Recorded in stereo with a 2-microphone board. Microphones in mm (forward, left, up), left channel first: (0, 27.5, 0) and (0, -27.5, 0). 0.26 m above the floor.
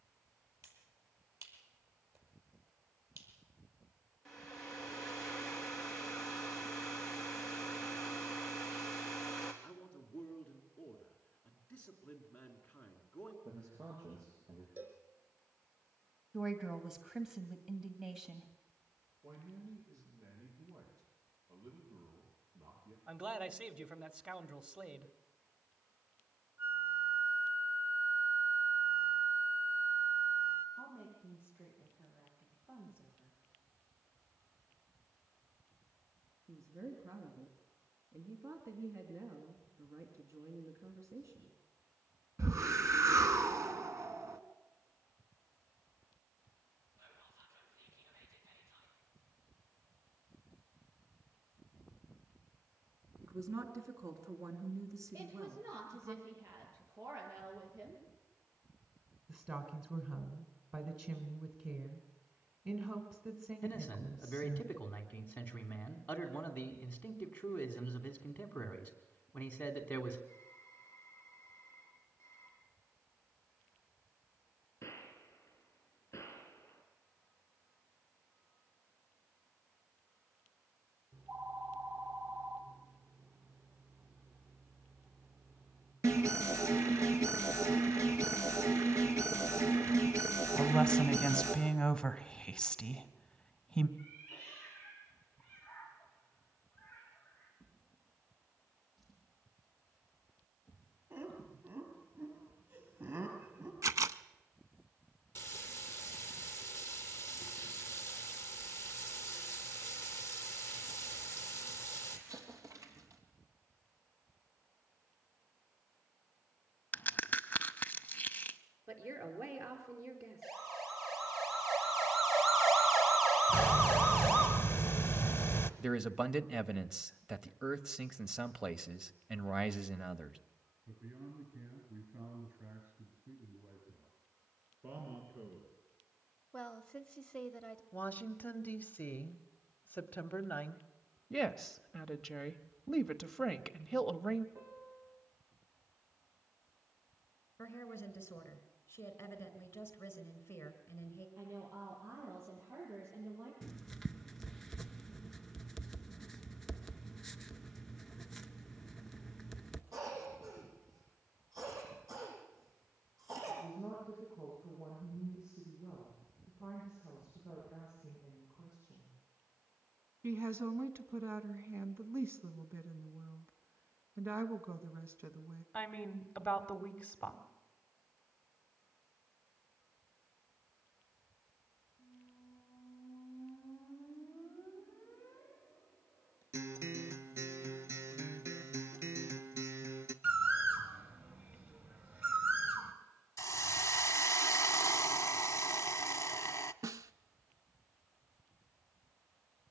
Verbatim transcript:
I want a world in order, a disciplined mankind going with his conscience and his... Story Girl was crimson with indignation. Why, Nanny is Nanny Dwight, a little girl, not yet... I'm glad I saved you from that scoundrel Slade. I'll make things straight with her after the fun's over. He was very proud of it, and he thought that he had now the right to join in the conversation. It was not difficult for one who knew the city well. It was not as if he had Coronel with him. The stockings were hung by the chimney with care, in hopes that Saint Tennyson, Nicholas, a very typical nineteenth century man, uttered one of the instinctive truisms of his contemporaries when he said that there was a lesson against being over hasty. He But you're away off in your guess. There is abundant evidence that the earth sinks in some places and rises in others. But beyond the camp, we found the tracks completely wiped out. Beaumont Cove. Well, since you say that I'd... Washington, D C, September ninth. Yes, added Jerry. Leave it to Frank, and he'll arrange... Her hair was in disorder. She had evidently just risen in fear and in hate. I know all aisles and harbors and the like. It was not difficult for one who knew the city well to find his house without asking any question. She has only to put out her hand the least little bit in the world, and I will go the rest of the way. I mean, about the weak spot.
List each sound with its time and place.
0.6 s a finger snap: 60° right (ahead or behind), 5 m
4.2 s a hair dryer: 10° left (ahead or behind), 3 m
9.6 s a man speaking: 20° left (ahead or behind), 3.5 m
13.4 s a man speaking: 65° right (ahead or behind), 6.5 m
14.8 s a cowbell: 45° right (ahead or behind), 4 m
16.3 s a woman speaking: 10° right (ahead or behind), 1.8 m
19.2 s a man speaking: 65° right (ahead or behind), 7.5 m
23.1 s a man speaking: 20° right (ahead or behind), 1.3 m
26.6 s a flute: 55° right (ahead or behind), 4.5 m
30.8 s a woman speaking: 25° right (ahead or behind), 9 m
36.5 s a woman speaking: 65° right (ahead or behind), 2.5 m
42.4 s a whoosh: 70° right (ahead or behind), 1.7 m
47.0 s whispering: 60° right (ahead or behind), 8.5 m
53.2 s a woman speaking: 65° right (ahead or behind), 3 m
55.1 s a woman speaking: 60° right (ahead or behind), 7.5 m
59.3 s a woman speaking: 40° right (ahead or behind), 2 m
63.6 s a man speaking: 25° left (ahead or behind), 3 m
70.3 s typing on a keyboard: 50° left (ahead or behind), 9 m
74.8 s a gunshot: 60° left (ahead or behind), 3 m
81.1 s a phone ringing: 65° right (ahead or behind), 4.5 m
86.0 s an alarm: 70° right (ahead or behind), 3.5 m
90.5 s a woman speaking: 15° left (ahead or behind), 1.3 m
94.0 s a cat meowing: 15° left (ahead or behind), 7.5 m
97.6 s a drawer: 5° left (ahead or behind), 6 m
101.1 s laughter: 50° right (ahead or behind), 5.5 m
103.8 s a camera shutter: 70° right (ahead or behind), 0.7 m
105.3 s frying: 40° left (ahead or behind), 3 m
112.3 s an explosion: 80° right, 3 m
116.9 s a crack: 30° left (ahead or behind), 0.7 m
118.9 s a woman speaking: 65° right (ahead or behind), 4.5 m
120.4 s a siren: 5° right (ahead or behind), 8 m; by 124.5 s centre (ahead or behind), 4 m
123.5 s a hiss: 45° left (ahead or behind), 0.8 m
125.8 s a man speaking: 10° right (ahead or behind), 0.9 m
130.9 s a man speaking: 50° right (ahead or behind), 4.5 m
134.8 s a man speaking: 40° right (ahead or behind), 3.5 m
136.5 s a woman speaking: 15° left (ahead or behind), 1.1 m
137.9 s a woman speaking: 30° left (ahead or behind), 1.1 m
141.3 s a woman speaking: 5° left (ahead or behind), 1.0 m
144.6 s a piano: 60° right (ahead or behind), 5.5 m
147.6 s a woman speaking: 45° left (ahead or behind), 3 m
151.4 s a woman speaking: 50° right (ahead or behind), 8.5 m
153.6 s writing: 10° left (ahead or behind), 0.8 m
159.9 s a cough: 75° right (ahead or behind), 9 m
163.5 s a woman speaking: 15° right (ahead or behind), 9.5 m
170.2 s a woman speaking: 50° right (ahead or behind), 1.9 m
175.7 s a woman speaking: 25° left (ahead or behind), 1.6 m
182.0 s a squeak: 45° left (ahead or behind), 6.5 m
186.5 s a guitar: 55° right (ahead or behind), 1.0 m
190.2 s a bird: 40° right (ahead or behind), 2.5 m
193.4 s a hiss: 65° left (ahead or behind), 0.6 m
196.8 s a snare drum: 85° right, 0.6 m